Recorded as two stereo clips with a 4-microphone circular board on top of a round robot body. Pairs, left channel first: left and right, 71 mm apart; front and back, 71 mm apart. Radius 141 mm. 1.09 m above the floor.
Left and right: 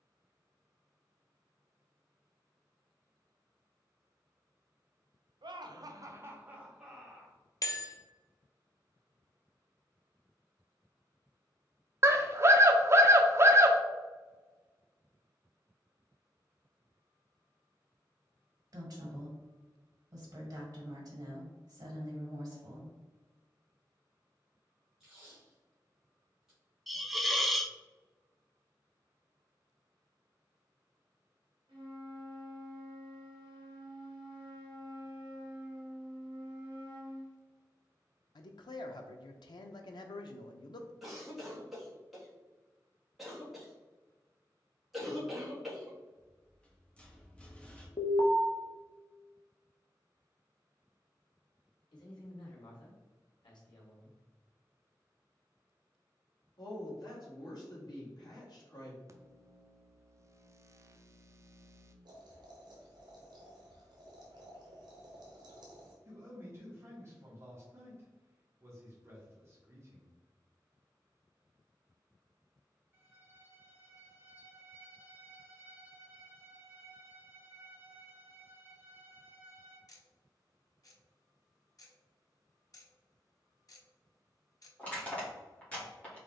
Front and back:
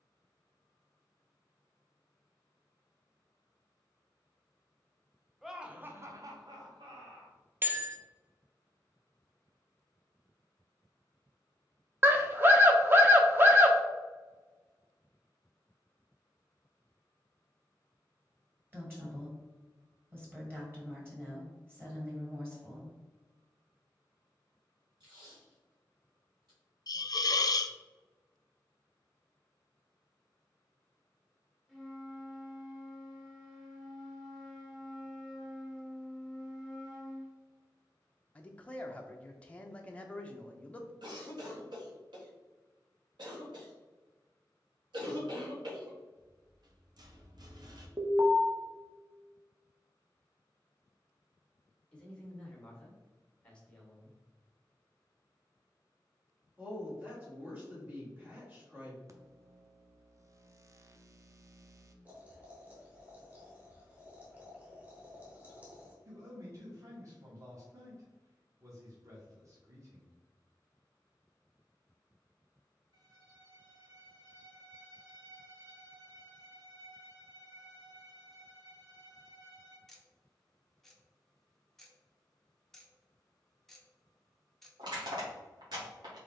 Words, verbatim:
No trouble, whispered Doctor Martineau, suddenly remorseful. I declare, Hubbard, you're tanned like an aboriginal, and you look... Is anything the matter, Martha? Asked the young woman. Oh, that's worse than being patched, cried... You owe me two francs from last night, was his breathless greeting.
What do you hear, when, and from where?
5.4 s laughter: 95° right, 0.9 m; by 7.4 s 175° left, 1.5 m
7.6 s a bell: 125° left, 0.7 m
12.0 s a scream: 130° right, 0.6 m
18.7 s a woman speaking: 125° right, 1.9 m
25.0 s tape being pulled: 175° right, 2.0 m
26.9 s a hiss: straight ahead, 0.5 m
31.7 s a flute: 95° right, 1.4 m
38.4 s a man speaking: 70° left, 0.6 m
41.0 s a cough: straight behind, 1.6 m
46.2 s a rattle: 165° left, 1.0 m
48.0 s an alarm: 115° left, 0.5 m
51.9 s a man speaking: 75° left, 1.5 m
56.6 s a woman speaking: 115° left, 2 m
59.1 s a microwave: 140° right, 0.6 m
62.0 s boiling: 110° right, 0.7 m
66.0 s a man speaking: 140° right, 1.5 m
72.9 s a violin: 155° right, 1.3 m
79.9 s ticking: 85° left, 1.1 m
84.8 s crushing: 160° left, 2 m